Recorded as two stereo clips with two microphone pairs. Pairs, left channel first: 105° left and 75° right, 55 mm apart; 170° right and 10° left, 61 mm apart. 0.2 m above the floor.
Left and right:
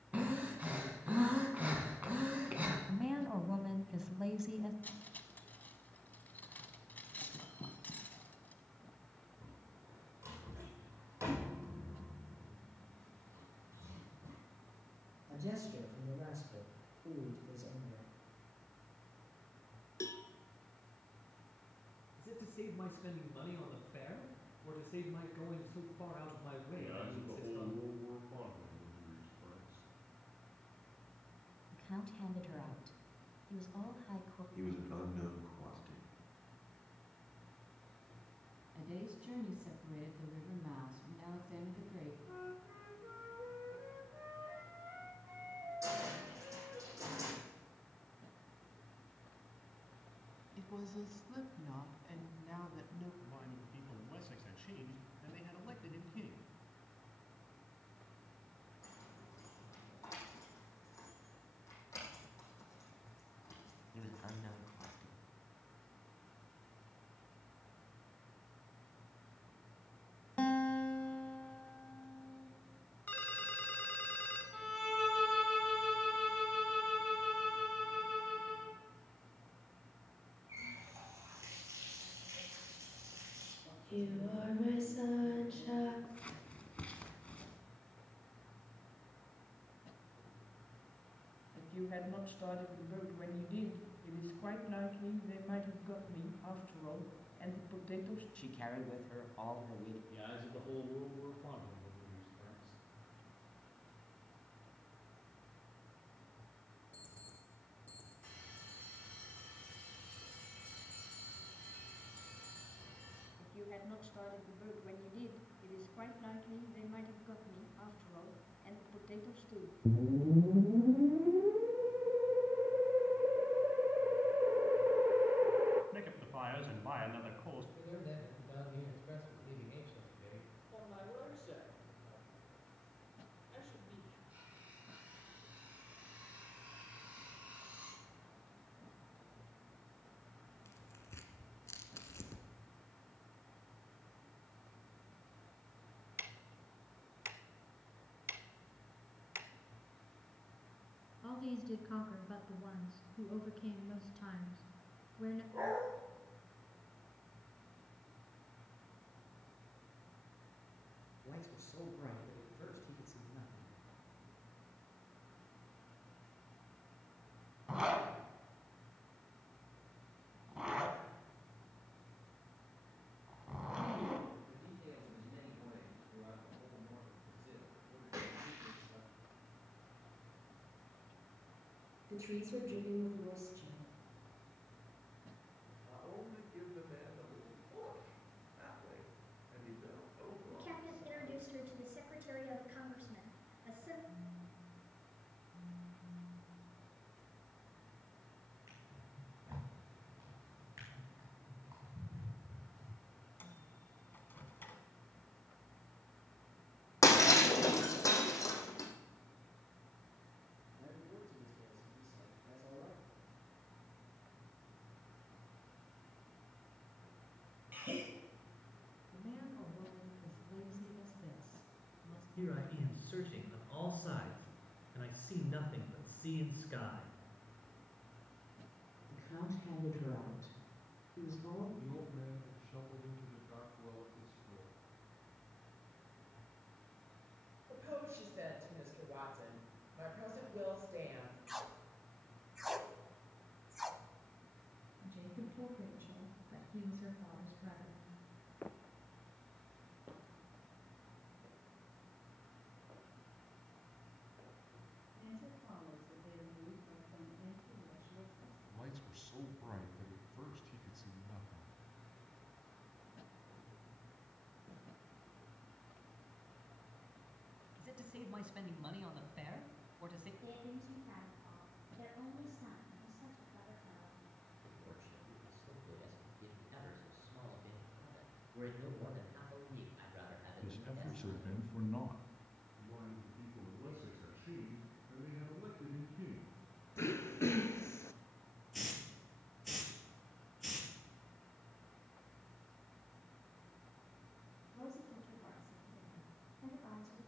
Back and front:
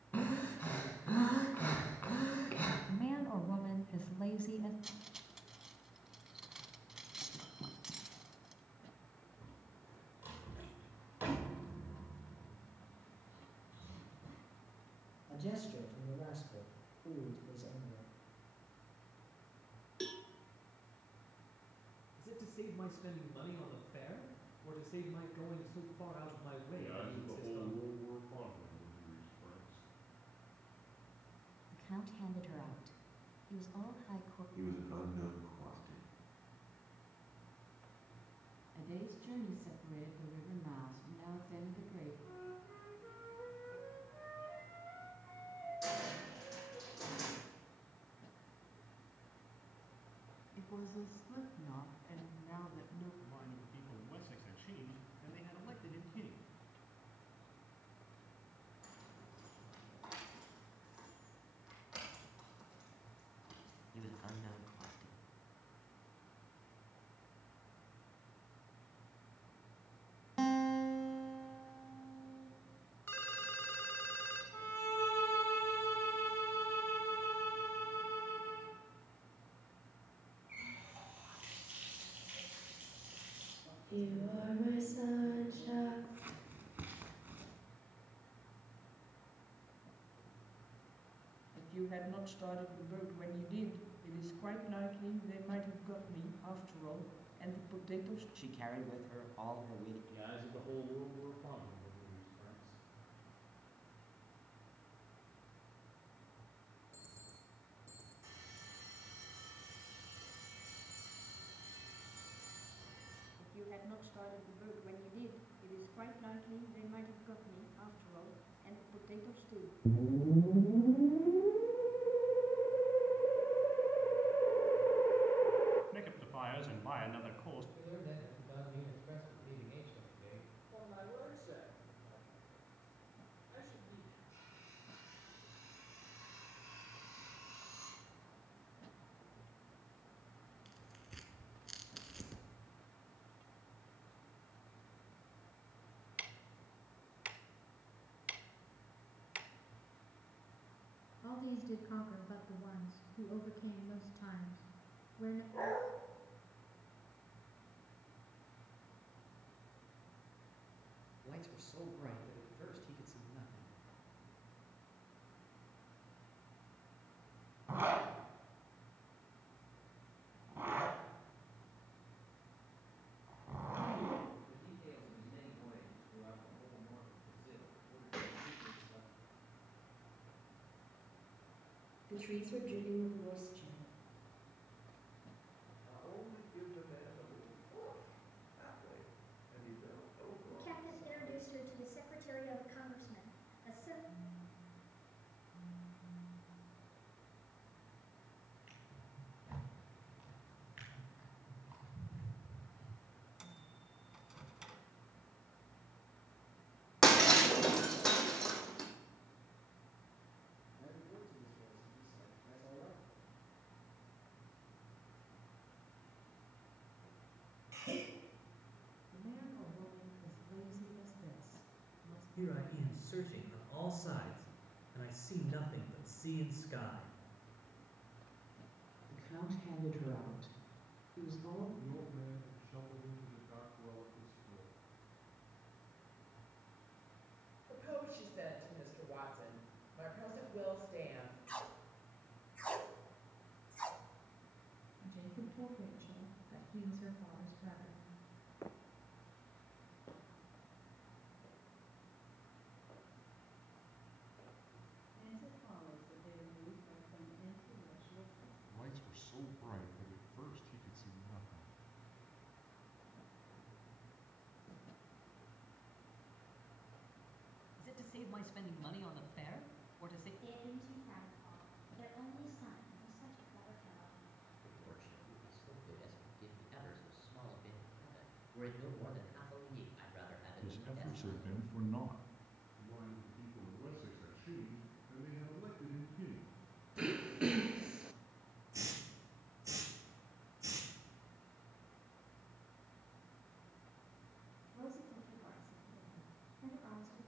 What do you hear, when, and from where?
0.1 s breathing: 125° right, 2.5 m
2.9 s a woman speaking: 140° right, 1.1 m
4.8 s cutlery clinking: 80° left, 0.9 m
9.4 s a door slam: 45° right, 4.5 m
15.3 s a man speaking: 85° right, 4.5 m
20.0 s a cowbell: 100° left, 0.8 m
22.2 s a man speaking: 145° left, 2 m
26.8 s a man speaking: 110° right, 5.5 m
31.7 s a woman speaking: 135° left, 1.4 m
34.5 s a man speaking: 30° left, 4 m
38.8 s a woman speaking: 15° right, 1.3 m
42.2 s a flute: 95° right, 7 m
45.8 s a cupboard door: 85° right, 7 m
50.6 s a woman speaking: 170° right, 1.2 m
53.2 s a man speaking: 160° left, 1.4 m
58.8 s keys jangling: 85° left, 4.5 m
63.9 s a man speaking: 130° left, 1.1 m
70.4 s a guitar: 105° left, 1.0 m
73.1 s a ringtone: 150° left, 1.4 m
74.5 s a violin: 160° right, 2 m
80.5 s a running tap: 55° right, 3 m
83.7 s singing: 35° left, 5 m
86.0 s scissors: 50° left, 1.3 m
91.6 s a woman speaking: 95° left, 1.8 m
98.3 s a man speaking: 70° left, 1.2 m
100.1 s a man speaking: 45° left, 4 m
106.9 s an alarm clock: 45° left, 4.5 m
108.2 s a bell: 40° left, 2.5 m
113.4 s a woman speaking: 45° left, 1.5 m
119.8 s a whoosh: 120° right, 0.9 m
125.9 s a man speaking: 90° right, 1.4 m
127.8 s a man speaking: 60° left, 5.5 m
130.7 s a man speaking: 25° left, 4.5 m
134.3 s cutlery clinking: 135° right, 4.5 m
140.7 s tearing paper: 100° left, 1.1 m
146.2 s ticking: 45° right, 0.5 m
151.2 s a woman speaking: 175° right, 2 m
155.5 s a dog barking: 120° right, 5.5 m
161.2 s a man speaking: 90° left, 3 m
167.7 s a zipper: 5° right, 2 m
174.5 s a man speaking: 110° right, 6 m
178.1 s a splash: 85° right, 4 m
182.1 s a woman speaking: 65° right, 4.5 m
185.8 s a man speaking: 140° right, 3.5 m
190.5 s a woman speaking: 125° right, 3.5 m
194.1 s a phone buzzing: 95° right, 8 m
198.7 s a drawer: 50° right, 5 m
203.4 s a microwave: 80° left, 1.1 m
207.0 s breaking glass: 110° left, 1.9 m
210.7 s a man speaking: 80° right, 5 m
217.7 s a gasp: 20° right, 4 m
219.1 s a woman speaking: 35° left, 2.5 m
222.4 s a man speaking: 160° left, 2.5 m
229.1 s a woman speaking: 115° left, 3.5 m
231.8 s a man speaking: 30° left, 1.9 m
237.7 s a woman speaking: 40° right, 4.5 m
241.5 s tape being pulled: 150° right, 0.9 m
245.0 s a woman speaking: 30° right, 3.5 m
248.6 s footsteps: 160° left, 0.8 m; by 254.5 s 110° right, 8.5 m
255.2 s a woman speaking: 105° right, 8 m
258.7 s a man speaking: 155° right, 1.2 m
264.7 s a snare drum: 120° right, 7 m
267.8 s a man speaking: 125° right, 1.2 m
270.4 s a woman speaking: 80° right, 7.5 m
274.6 s a man speaking: 90° right, 4 m
280.6 s a man speaking: 70° left, 1.0 m
282.8 s a man speaking: 45° right, 2.5 m
287.0 s throat clearing: 75° left, 0.6 m
288.7 s a hiss: 20° left, 2.5 m
294.7 s a woman speaking: 25° left, 4 m